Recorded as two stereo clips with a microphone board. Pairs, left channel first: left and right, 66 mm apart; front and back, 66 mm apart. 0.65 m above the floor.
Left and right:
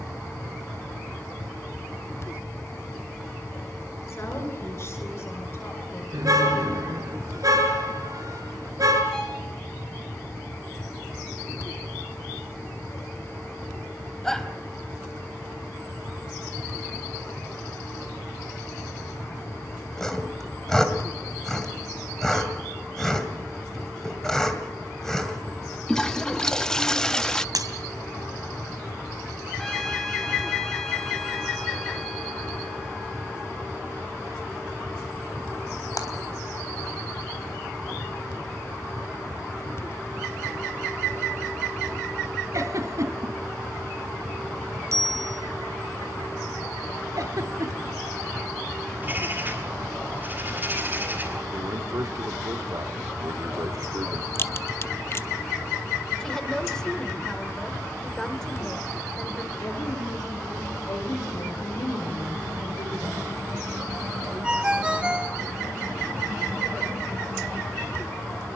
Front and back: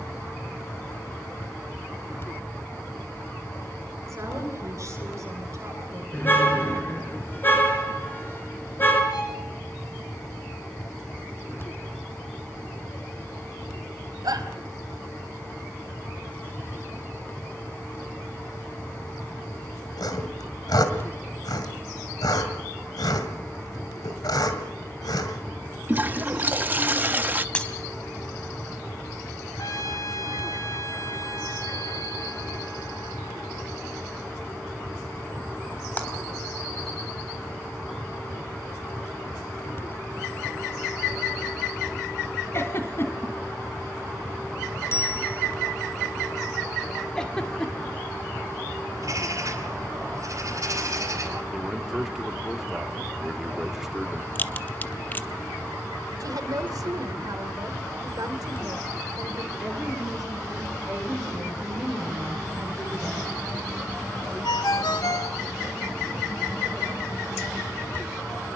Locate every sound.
4.1 s a woman speaking: 135° left, 9 m
6.1 s a car horn: 60° right, 5 m
9.1 s a violin: 10° left, 5.5 m
14.2 s a shout: 170° left, 3.5 m
20.0 s sawing: 5° left, 2.5 m
25.9 s a toilet flushing: 160° left, 0.6 m
27.6 s breaking glass: 75° right, 3 m
29.6 s a trumpet: 10° left, 1.6 m
36.0 s a clap: 65° left, 3.5 m
42.5 s a giggle: 50° right, 2.5 m
44.9 s a bicycle bell: 50° right, 5 m
47.1 s a giggle: 75° right, 2.5 m
49.0 s a bird: 145° right, 3.5 m
51.5 s a man speaking: 95° right, 1.4 m
54.4 s a crack: 55° left, 0.9 m
56.2 s a woman speaking: 170° left, 2.5 m
59.6 s a woman speaking: 95° left, 9 m
64.4 s a ringtone: 15° right, 0.8 m